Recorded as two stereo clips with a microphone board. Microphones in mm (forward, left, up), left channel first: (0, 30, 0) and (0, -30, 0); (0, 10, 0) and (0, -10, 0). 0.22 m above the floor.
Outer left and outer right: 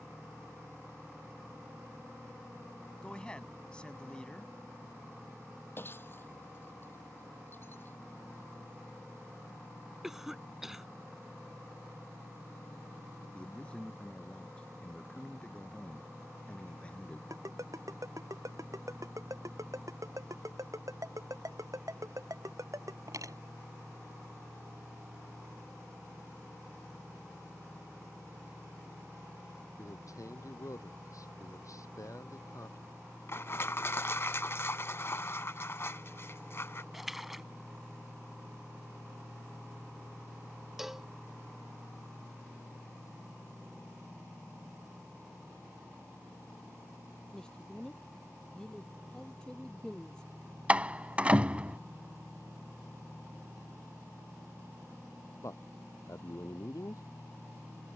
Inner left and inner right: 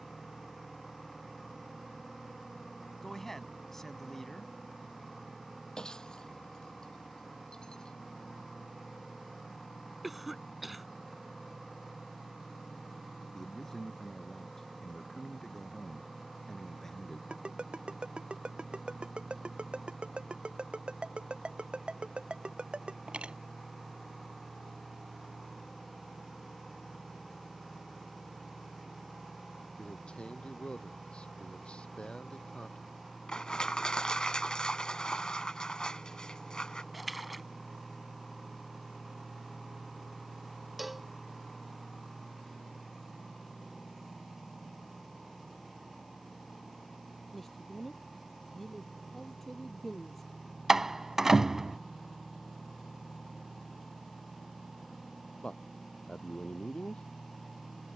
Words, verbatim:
"Go ahead," said the leader. He'd risen from our route and were turning to go home, having abandoned. In a tangy wilderness, we were barely confident. Mister Bennett, you look positively bilious. But, have you any meetings?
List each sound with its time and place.
3.0 s a man speaking: 15° left (ahead or behind)
5.8 s breaking glass: 40° left (ahead or behind)
10.0 s a cough: 5° right (ahead or behind)
13.3 s a man speaking: 20° left (ahead or behind)
17.3 s a ringtone: 60° right (ahead or behind)
23.1 s cutlery clinking: 70° right (ahead or behind)
29.8 s a man speaking: 60° left (ahead or behind)
33.3 s crushing: 45° left (ahead or behind)
36.9 s a splash: 5° right (ahead or behind)
40.8 s a cowbell: 5° right (ahead or behind)
47.3 s a man speaking: 10° left (ahead or behind)
50.7 s a door slam: 20° right (ahead or behind)
55.4 s a man speaking: 55° left (ahead or behind)